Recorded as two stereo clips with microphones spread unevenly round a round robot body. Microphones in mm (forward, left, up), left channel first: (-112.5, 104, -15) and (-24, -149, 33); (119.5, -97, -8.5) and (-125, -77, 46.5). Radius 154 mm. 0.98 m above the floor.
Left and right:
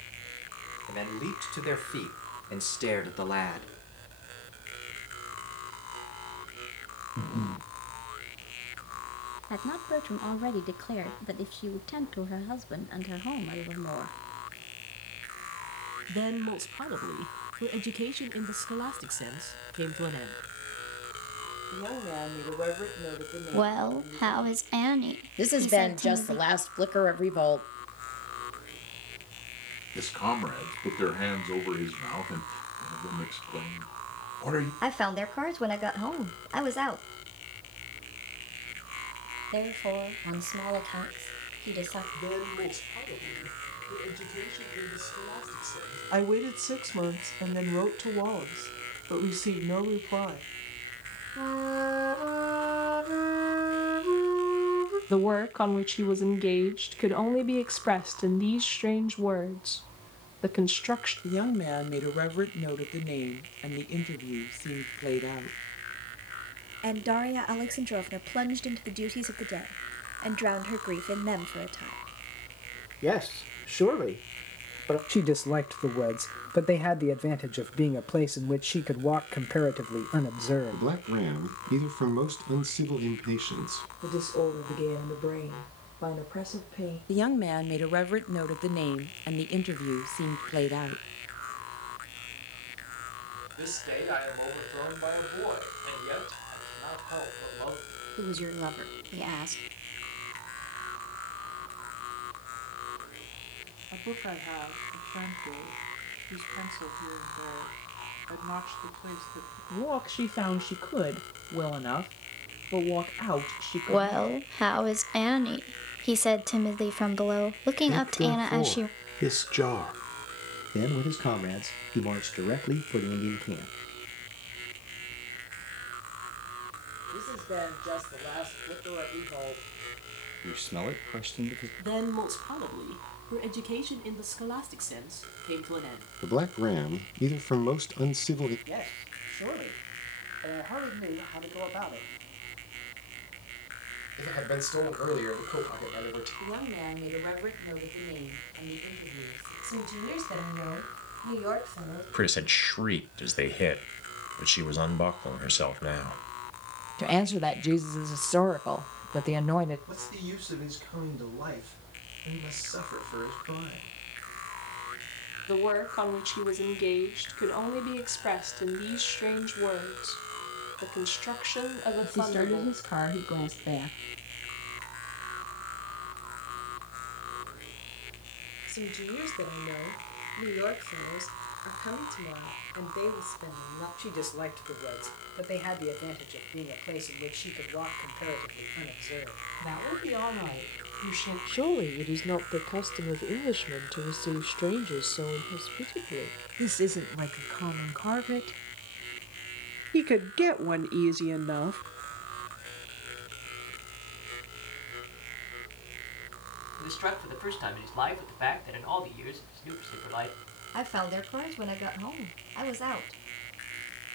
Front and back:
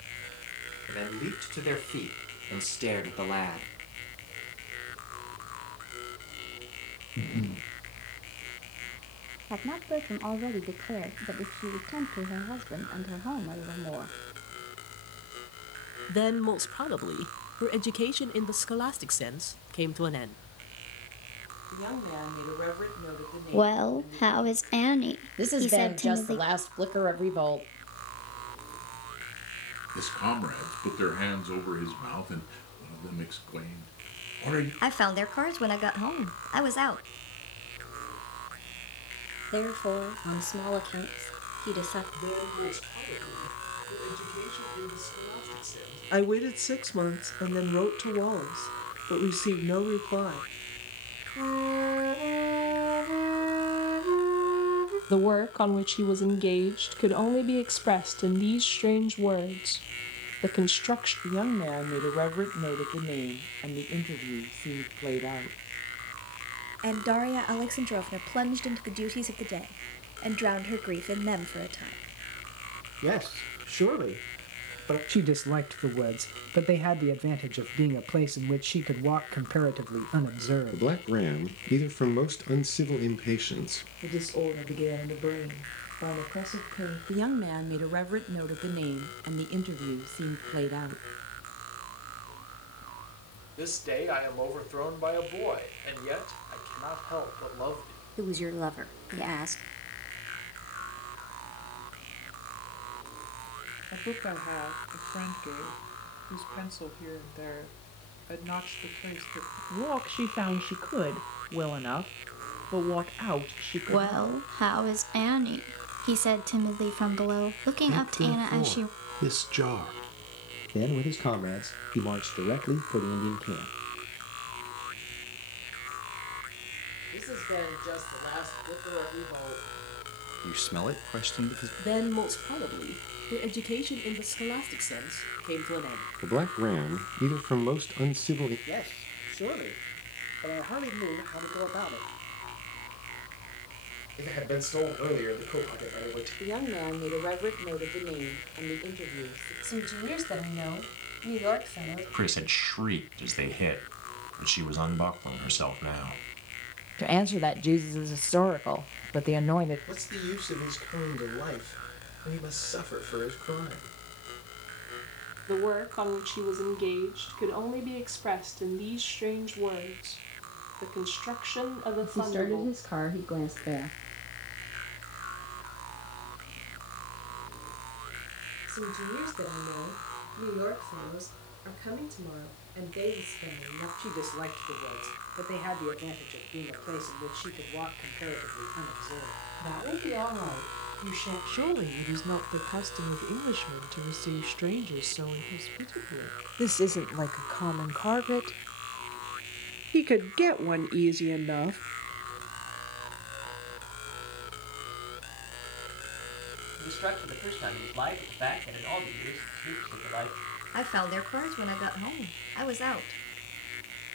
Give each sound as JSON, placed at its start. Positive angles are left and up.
{"t": 0.9, "sound": "a man speaking", "azimuth_deg": 55, "distance_m": 4.0}
{"t": 7.2, "sound": "breathing", "azimuth_deg": 45, "distance_m": 0.7}
{"t": 9.5, "sound": "a woman speaking", "azimuth_deg": 85, "distance_m": 0.8}
{"t": 16.1, "sound": "a woman speaking", "azimuth_deg": -20, "distance_m": 0.5}
{"t": 21.7, "sound": "a woman speaking", "azimuth_deg": 30, "distance_m": 3.0}
{"t": 23.5, "sound": "a woman speaking", "azimuth_deg": -60, "distance_m": 0.8}
{"t": 25.4, "sound": "a woman speaking", "azimuth_deg": 105, "distance_m": 0.7}
{"t": 29.9, "sound": "a man speaking", "azimuth_deg": 35, "distance_m": 1.8}
{"t": 34.8, "sound": "a woman speaking", "azimuth_deg": 20, "distance_m": 0.8}
{"t": 39.5, "sound": "a woman speaking", "azimuth_deg": -45, "distance_m": 1.9}
{"t": 42.1, "sound": "a woman speaking", "azimuth_deg": 45, "distance_m": 3.0}
{"t": 46.1, "sound": "a woman speaking", "azimuth_deg": -35, "distance_m": 1.9}
{"t": 51.4, "sound": "a flute", "azimuth_deg": -135, "distance_m": 0.9}
{"t": 55.1, "sound": "a woman speaking", "azimuth_deg": 35, "distance_m": 0.6}
{"t": 61.2, "sound": "a woman speaking", "azimuth_deg": 70, "distance_m": 1.2}
{"t": 66.8, "sound": "a woman speaking", "azimuth_deg": -130, "distance_m": 0.8}
{"t": 73.0, "sound": "a man speaking", "azimuth_deg": 180, "distance_m": 1.0}
{"t": 75.1, "sound": "a man speaking", "azimuth_deg": -175, "distance_m": 0.5}
{"t": 80.7, "sound": "a man speaking", "azimuth_deg": -40, "distance_m": 1.1}
{"t": 84.0, "sound": "a woman speaking", "azimuth_deg": 55, "distance_m": 1.8}
{"t": 87.1, "sound": "a woman speaking", "azimuth_deg": 130, "distance_m": 0.6}
{"t": 93.6, "sound": "a man speaking", "azimuth_deg": -50, "distance_m": 6.5}
{"t": 98.2, "sound": "a woman speaking", "azimuth_deg": -95, "distance_m": 1.2}
{"t": 103.9, "sound": "a woman speaking", "azimuth_deg": -50, "distance_m": 2.5}
{"t": 109.7, "sound": "a woman speaking", "azimuth_deg": 75, "distance_m": 0.7}
{"t": 113.9, "sound": "a woman speaking", "azimuth_deg": -160, "distance_m": 0.9}
{"t": 117.9, "sound": "a man speaking", "azimuth_deg": 175, "distance_m": 0.9}
{"t": 120.7, "sound": "a man speaking", "azimuth_deg": 55, "distance_m": 0.7}
{"t": 127.1, "sound": "a woman speaking", "azimuth_deg": -15, "distance_m": 2.5}
{"t": 130.4, "sound": "a man speaking", "azimuth_deg": 5, "distance_m": 0.8}
{"t": 131.8, "sound": "a woman speaking", "azimuth_deg": -50, "distance_m": 2.5}
{"t": 136.2, "sound": "a man speaking", "azimuth_deg": 75, "distance_m": 0.6}
{"t": 138.7, "sound": "a man speaking", "azimuth_deg": -45, "distance_m": 2.5}
{"t": 144.2, "sound": "a man speaking", "azimuth_deg": 60, "distance_m": 4.0}
{"t": 146.4, "sound": "a woman speaking", "azimuth_deg": -75, "distance_m": 2.5}
{"t": 149.6, "sound": "a woman speaking", "azimuth_deg": -75, "distance_m": 4.5}
{"t": 152.1, "sound": "a man speaking", "azimuth_deg": 150, "distance_m": 1.3}
{"t": 157.0, "sound": "a woman speaking", "azimuth_deg": 45, "distance_m": 0.5}
{"t": 159.9, "sound": "a man speaking", "azimuth_deg": -45, "distance_m": 5.0}
{"t": 165.5, "sound": "a woman speaking", "azimuth_deg": 105, "distance_m": 2.5}
{"t": 172.0, "sound": "a woman speaking", "azimuth_deg": 85, "distance_m": 1.2}
{"t": 178.7, "sound": "a woman speaking", "azimuth_deg": 125, "distance_m": 3.5}
{"t": 184.0, "sound": "a man speaking", "azimuth_deg": 80, "distance_m": 3.5}
{"t": 189.6, "sound": "a woman speaking", "azimuth_deg": 105, "distance_m": 5.0}
{"t": 191.5, "sound": "a woman speaking", "azimuth_deg": 170, "distance_m": 0.9}
{"t": 196.6, "sound": "a woman speaking", "azimuth_deg": -45, "distance_m": 0.6}
{"t": 199.9, "sound": "a woman speaking", "azimuth_deg": -130, "distance_m": 0.8}
{"t": 206.8, "sound": "a man speaking", "azimuth_deg": 100, "distance_m": 6.0}
{"t": 210.7, "sound": "a woman speaking", "azimuth_deg": -30, "distance_m": 1.7}